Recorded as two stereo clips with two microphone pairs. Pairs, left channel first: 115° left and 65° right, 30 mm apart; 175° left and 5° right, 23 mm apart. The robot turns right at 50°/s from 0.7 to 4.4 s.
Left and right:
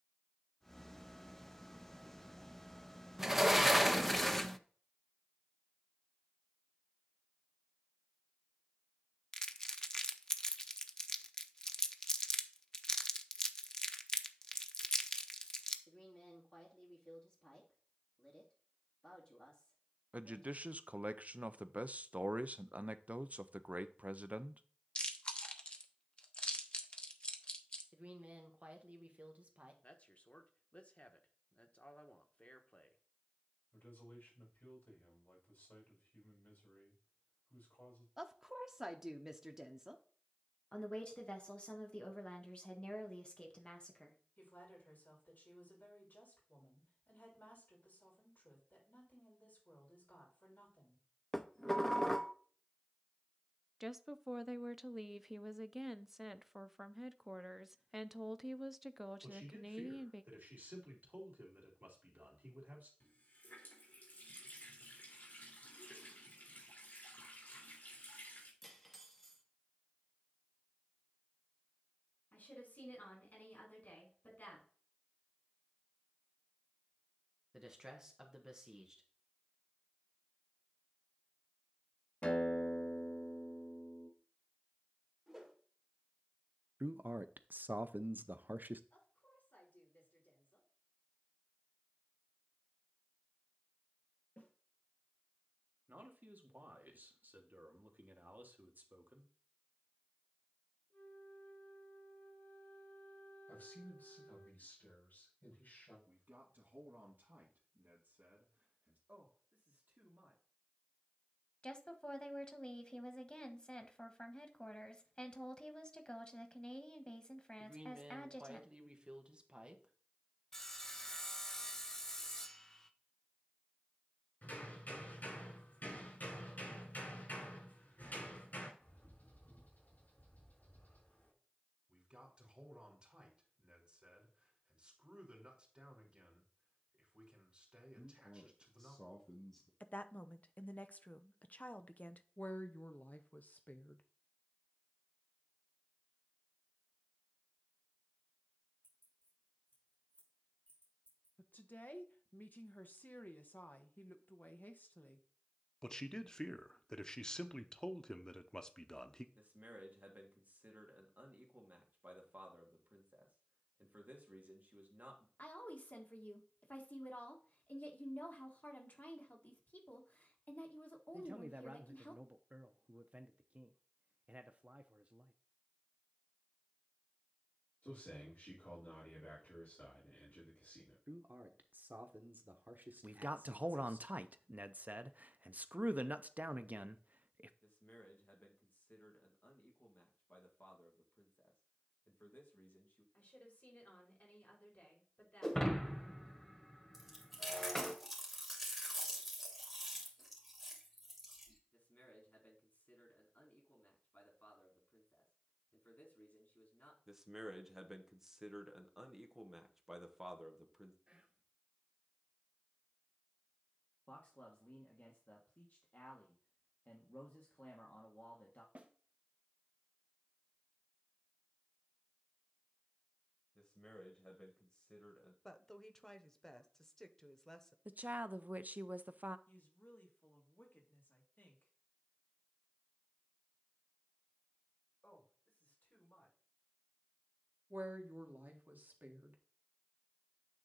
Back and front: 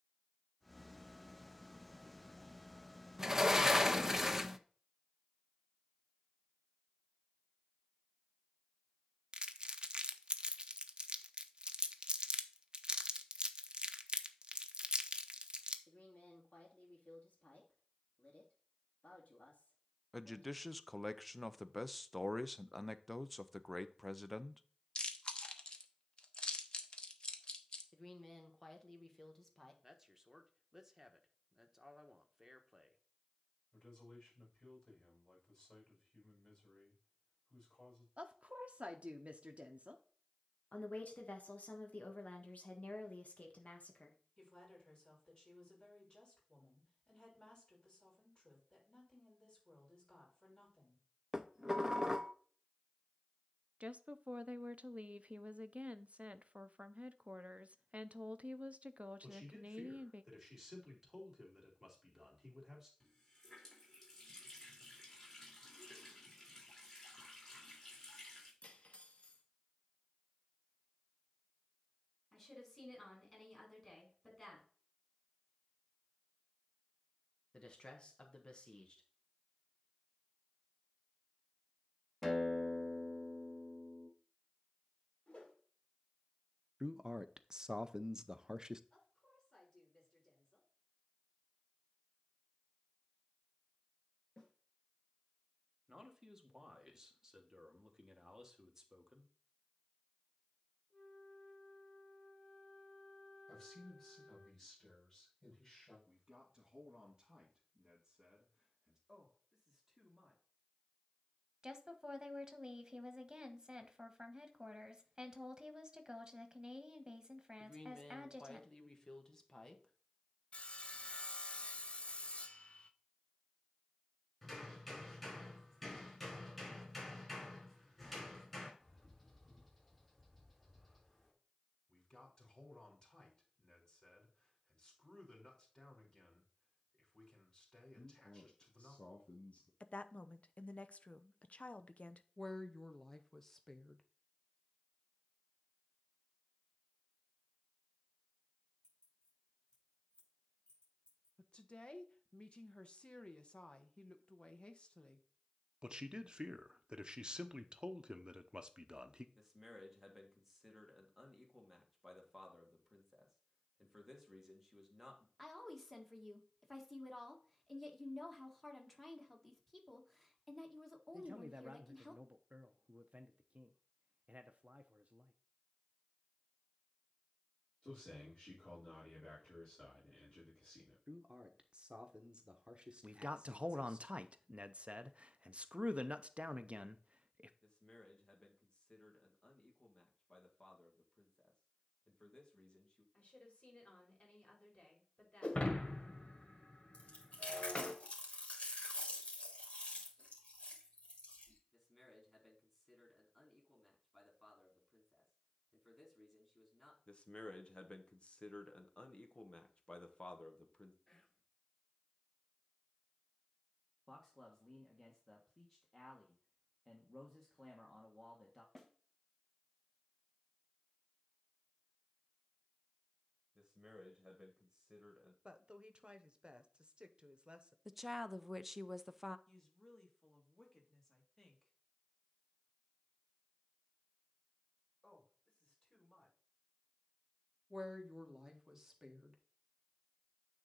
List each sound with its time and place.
3.2 s a sliding door: 15° right, 0.5 m; by 4.6 s 45° left, 0.5 m
9.3 s crumpling: 45° left, 0.7 m
15.9 s a woman speaking: 175° left, 2 m
20.1 s a man speaking: 95° right, 0.5 m
24.9 s chewing: 150° left, 1.0 m
27.9 s a woman speaking: 105° right, 1.5 m
29.8 s a man speaking: 70° left, 1.2 m
33.7 s a man speaking: 120° left, 5.5 m
38.2 s a woman speaking: 10° left, 0.7 m
40.7 s a woman speaking: 170° left, 1.5 m
44.4 s a woman speaking: 120° left, 6 m
51.3 s dishes clattering: 40° left, 0.6 m
53.8 s a woman speaking: 15° left, 0.5 m
59.2 s a man speaking: 80° right, 2.5 m
63.0 s a running tap: 110° left, 3.5 m
68.6 s cutlery clinking: 165° right, 1.2 m
72.3 s a woman speaking: 95° left, 5.5 m
77.5 s a man speaking: 135° right, 1.3 m
82.2 s a guitar: 95° left, 1.5 m
85.3 s a whoosh: 150° right, 2.5 m
86.8 s a man speaking: 70° right, 0.5 m
88.9 s a woman speaking: 110° left, 5.5 m
94.4 s a snare drum: 120° left, 4 m
95.9 s a man speaking: 80° right, 1.5 m
100.9 s a flute: 120° left, 4 m
103.5 s a man speaking: 100° left, 5.5 m
106.1 s a man speaking: 60° right, 2.5 m
109.1 s a man speaking: 80° right, 1.9 m
111.6 s a woman speaking: 55° left, 1.3 m
117.6 s a woman speaking: 120° right, 1.3 m
120.5 s sawing: 175° right, 0.6 m
124.4 s hammering: 90° left, 5 m
128.8 s a bird: 95° left, 5.5 m
131.9 s a man speaking: 120° right, 3.5 m
138.0 s a man speaking: 165° right, 1.4 m
139.8 s a woman speaking: 150° left, 0.7 m
142.4 s a woman speaking: 105° left, 0.7 m
148.8 s keys jangling: 125° left, 5 m
151.4 s a woman speaking: 130° left, 1.0 m
155.8 s a man speaking: 50° left, 0.7 m
159.3 s a man speaking: 90° right, 2.0 m
165.4 s a woman speaking: 95° left, 1.8 m
171.1 s a man speaking: 20° right, 0.6 m
177.8 s a man speaking: 125° left, 3.5 m
181.1 s a man speaking: 50° right, 1.2 m
183.0 s a man speaking: 35° right, 0.5 m
187.6 s a man speaking: 125° left, 1.9 m
193.1 s a woman speaking: 145° left, 3 m
195.4 s breaking glass: 175° right, 1.8 m
196.9 s chewing: 150° right, 2.5 m
201.7 s a man speaking: 90° left, 4 m
207.1 s a man speaking: 145° right, 1.2 m
211.1 s whispering: 120° right, 1.2 m
214.1 s a man speaking: 95° left, 1.3 m
218.8 s a snare drum: 100° right, 1.3 m
223.6 s a man speaking: 65° left, 1.5 m
225.4 s a woman speaking: 40° left, 0.9 m
227.8 s a woman speaking: 90° right, 0.5 m
229.5 s a woman speaking: 105° left, 2 m
235.0 s a man speaking: 120° left, 5.5 m
237.7 s a woman speaking: 80° right, 1.6 m